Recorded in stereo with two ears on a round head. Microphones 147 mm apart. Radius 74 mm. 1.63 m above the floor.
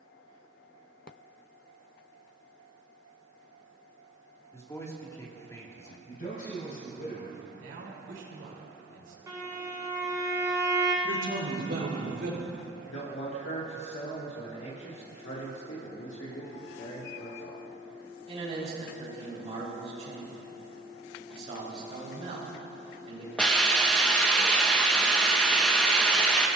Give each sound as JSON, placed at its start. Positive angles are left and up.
{"t": 4.5, "sound": "a man speaking", "side_deg": 20, "distance_m": 2.5}
{"t": 6.1, "sound": "a man speaking", "side_deg": 55, "distance_m": 5.5}
{"t": 7.5, "sound": "a man speaking", "side_deg": -85, "distance_m": 4.0}
{"t": 9.3, "sound": "a violin", "side_deg": -20, "distance_m": 4.0}
{"t": 11.0, "sound": "a man speaking", "side_deg": -65, "distance_m": 4.5}
{"t": 12.8, "sound": "a man speaking", "side_deg": 85, "distance_m": 2.5}
{"t": 18.3, "sound": "a man speaking", "side_deg": -35, "distance_m": 5.0}
{"t": 23.4, "sound": "a hiss", "side_deg": 5, "distance_m": 1.6}